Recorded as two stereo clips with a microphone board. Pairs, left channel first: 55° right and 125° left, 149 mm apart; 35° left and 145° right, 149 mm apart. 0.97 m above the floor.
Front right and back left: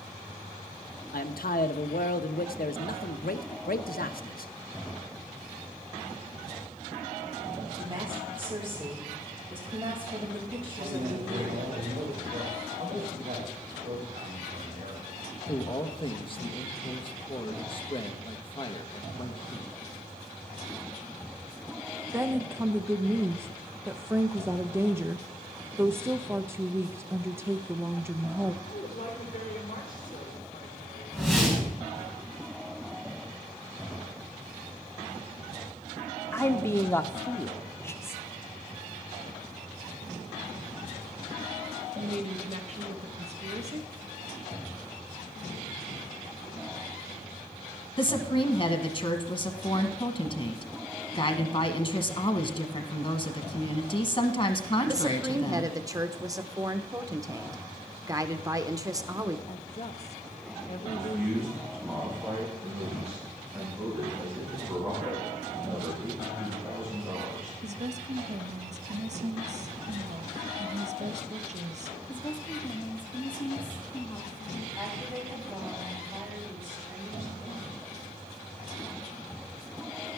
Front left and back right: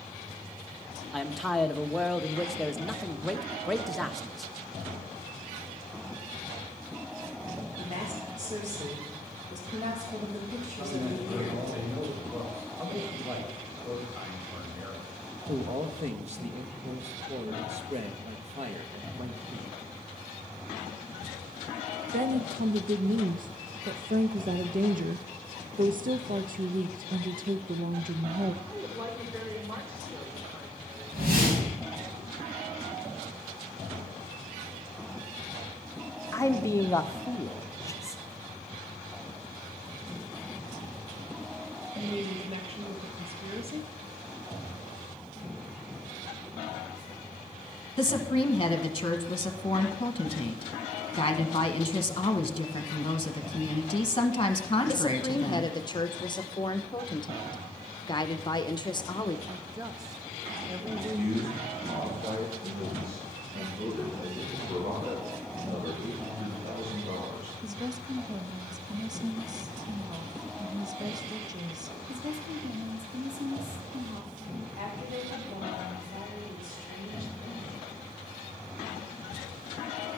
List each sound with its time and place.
1.1 s a man speaking: 55° right, 0.7 m
7.8 s a woman speaking: straight behind, 5 m
10.8 s a man speaking: 140° left, 4 m
15.5 s a man speaking: 105° right, 1.2 m
22.1 s a woman speaking: 165° right, 0.6 m
28.6 s a woman speaking: 70° right, 3 m
31.1 s a whoosh: 150° right, 4 m
36.3 s a man speaking: 5° right, 0.7 m
42.0 s a woman speaking: 165° left, 1.3 m
48.0 s a woman speaking: 15° right, 1.2 m
54.9 s a woman speaking: 75° left, 0.8 m
59.5 s a woman speaking: 85° right, 0.9 m
60.8 s a man speaking: 160° right, 5.5 m
67.6 s a woman speaking: 155° left, 0.8 m
72.1 s a woman speaking: 115° right, 2.0 m
74.8 s a woman speaking: 160° right, 6 m